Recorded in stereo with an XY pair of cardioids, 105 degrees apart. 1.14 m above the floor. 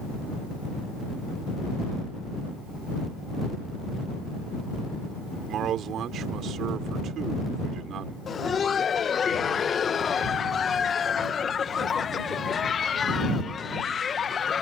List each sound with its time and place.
5.5 s a man speaking: 70° right
8.3 s laughter: 45° left